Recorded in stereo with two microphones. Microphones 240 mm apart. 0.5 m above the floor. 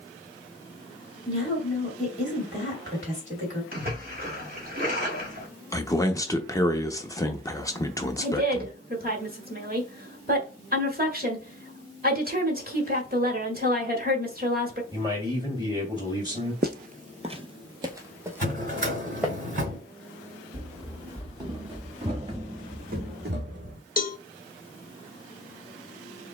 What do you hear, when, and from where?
1.2 s a woman speaking: 30° right (ahead or behind), 2.5 m
3.7 s a splash: 40° right (ahead or behind), 2 m
5.7 s a man speaking: 15° left (ahead or behind), 0.7 m
8.2 s a woman speaking: 40° right (ahead or behind), 1.6 m
14.9 s a man speaking: 15° right (ahead or behind), 2.5 m
16.6 s footsteps: 40° right (ahead or behind), 0.5 m; by 19.4 s 5° right (ahead or behind), 1.9 m
18.4 s a drawer: 35° right (ahead or behind), 2.5 m
20.5 s running footsteps: 10° right (ahead or behind), 2 m; by 23.8 s 55° right (ahead or behind), 1.3 m
24.0 s a cowbell: 35° left (ahead or behind), 0.7 m